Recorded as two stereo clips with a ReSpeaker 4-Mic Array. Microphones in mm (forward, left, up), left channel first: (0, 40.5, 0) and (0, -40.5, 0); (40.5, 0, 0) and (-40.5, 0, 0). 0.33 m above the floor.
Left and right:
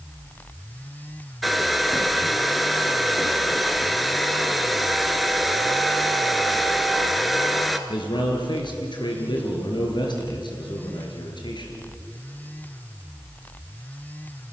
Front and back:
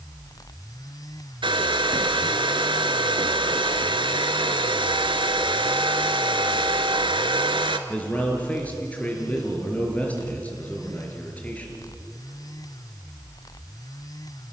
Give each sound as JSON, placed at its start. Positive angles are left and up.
{"t": 1.4, "sound": "a hair dryer", "azimuth_deg": 180, "distance_m": 1.1}
{"t": 7.9, "sound": "a man speaking", "azimuth_deg": 70, "distance_m": 5.0}